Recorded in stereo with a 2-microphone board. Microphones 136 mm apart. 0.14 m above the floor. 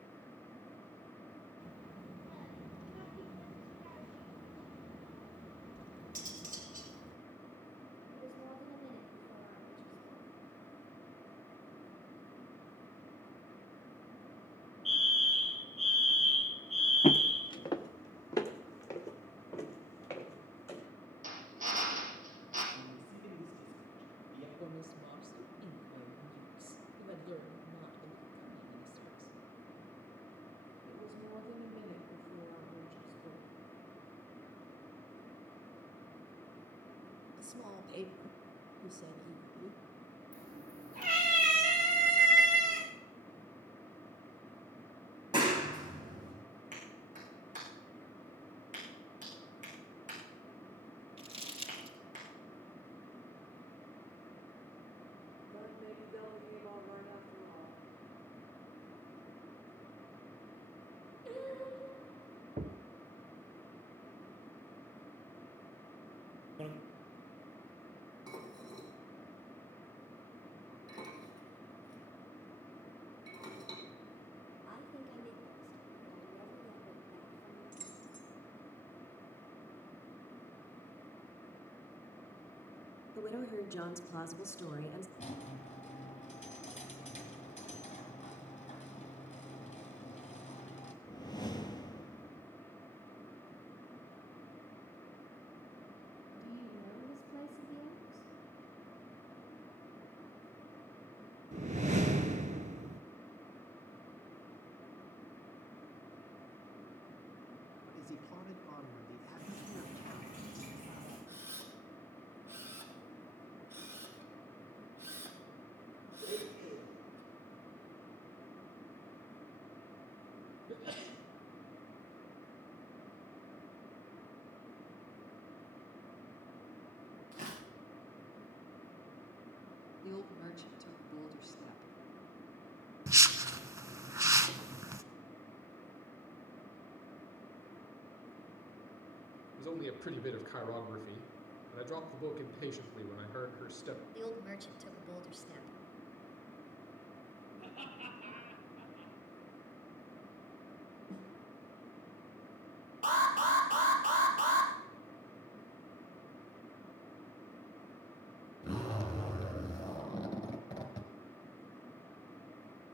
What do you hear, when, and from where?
1.6 s a child speaking: 10° right (ahead or behind), 2 m
6.2 s cutlery clinking: 75° right (ahead or behind), 3.5 m
8.1 s a woman speaking: 30° right (ahead or behind), 4 m
14.8 s a fire alarm: 50° right (ahead or behind), 5.5 m
17.0 s footsteps: 50° left (ahead or behind), 0.5 m; by 20.8 s 20° left (ahead or behind), 4.5 m
21.2 s a drill: 65° right (ahead or behind), 3.5 m
22.7 s a man speaking: 65° right (ahead or behind), 3 m
24.6 s a woman speaking: 40° right (ahead or behind), 2 m
30.9 s a woman speaking: 45° right (ahead or behind), 2 m
37.4 s a woman speaking: 30° right (ahead or behind), 1.5 m
40.3 s a cat meowing: 70° right (ahead or behind), 6.5 m
45.3 s a clap: 30° right (ahead or behind), 6.5 m
46.7 s a clap: 60° right (ahead or behind), 8 m
51.2 s crumpling: 40° right (ahead or behind), 2.5 m
55.5 s a woman speaking: 20° right (ahead or behind), 7.5 m
61.2 s singing: 5° left (ahead or behind), 2.5 m
62.6 s a thud: 60° right (ahead or behind), 0.8 m
66.6 s a bicycle bell: 50° right (ahead or behind), 2.5 m
68.3 s dishes clattering: 30° right (ahead or behind), 3.5 m
74.7 s a woman speaking: centre (ahead or behind), 4 m
77.7 s keys jangling: 65° right (ahead or behind), 2.5 m
83.2 s a woman speaking: 20° left (ahead or behind), 1.4 m
85.2 s a squeak: 50° left (ahead or behind), 1.6 m
91.0 s a whoosh: 30° left (ahead or behind), 0.7 m
96.3 s a woman speaking: 20° left (ahead or behind), 1.6 m
101.5 s a whoosh: 55° right (ahead or behind), 0.7 m
107.9 s a man speaking: 20° left (ahead or behind), 1.2 m
109.4 s dripping: 65° right (ahead or behind), 8.5 m
111.3 s a camera shutter: 15° right (ahead or behind), 1.8 m
116.2 s a blender: 75° right (ahead or behind), 8.5 m
120.7 s a sneeze: 35° right (ahead or behind), 1.3 m
127.3 s tearing paper: 60° right (ahead or behind), 8.5 m
130.0 s a woman speaking: 25° left (ahead or behind), 1.1 m
133.1 s a whoosh: 20° right (ahead or behind), 0.6 m
139.6 s a man speaking: 25° left (ahead or behind), 1.9 m
144.1 s a woman speaking: centre (ahead or behind), 2.5 m
147.6 s laughter: 55° right (ahead or behind), 3 m
151.1 s a snare drum: 35° right (ahead or behind), 2 m
153.0 s an alarm: 70° right (ahead or behind), 3 m
158.6 s a zipper: 30° left (ahead or behind), 2 m